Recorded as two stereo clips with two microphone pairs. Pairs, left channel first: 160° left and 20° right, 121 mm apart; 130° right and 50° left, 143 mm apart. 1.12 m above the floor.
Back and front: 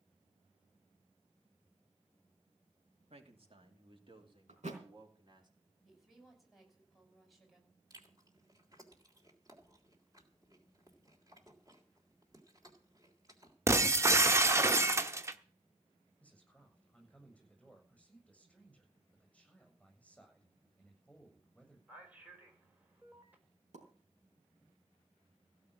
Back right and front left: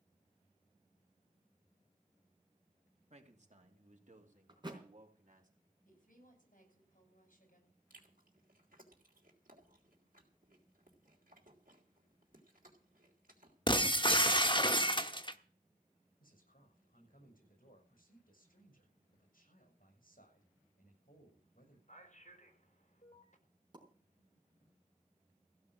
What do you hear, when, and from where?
3.1 s a man speaking: 10° left, 2.5 m; by 5.5 s 30° left, 4 m
4.5 s a thud: 10° right, 4 m
5.8 s a woman speaking: 110° right, 6 m
7.9 s chewing: 40° left, 3.5 m
13.7 s breaking glass: 85° right, 1.0 m
16.2 s a man speaking: 120° right, 7 m
21.9 s a man speaking: 100° right, 4.5 m
23.7 s a pop: 10° right, 4 m